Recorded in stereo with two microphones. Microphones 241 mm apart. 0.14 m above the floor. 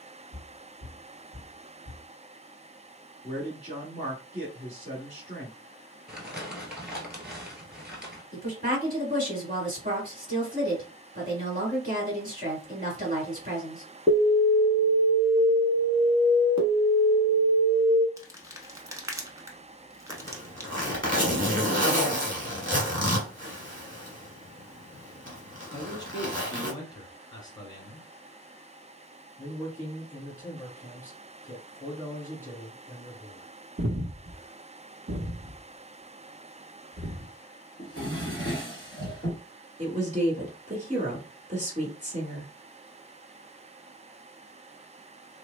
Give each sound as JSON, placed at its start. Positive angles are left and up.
{"t": 0.3, "sound": "footsteps", "side_deg": -75, "distance_m": 1.3}
{"t": 3.2, "sound": "a man speaking", "side_deg": -30, "distance_m": 1.4}
{"t": 6.1, "sound": "crumpling", "side_deg": -5, "distance_m": 1.1}
{"t": 8.3, "sound": "a woman speaking", "side_deg": -35, "distance_m": 1.8}
{"t": 14.1, "sound": "an alarm", "side_deg": -20, "distance_m": 0.9}
{"t": 18.2, "sound": "crumpling", "side_deg": -15, "distance_m": 0.6}
{"t": 20.1, "sound": "a zipper", "side_deg": 15, "distance_m": 1.5}
{"t": 25.7, "sound": "a man speaking", "side_deg": 15, "distance_m": 1.0}
{"t": 29.4, "sound": "a man speaking", "side_deg": -5, "distance_m": 1.5}
{"t": 33.8, "sound": "breathing", "side_deg": -55, "distance_m": 0.9}
{"t": 37.8, "sound": "a drawer", "side_deg": -60, "distance_m": 1.5}
{"t": 39.8, "sound": "a woman speaking", "side_deg": -30, "distance_m": 1.3}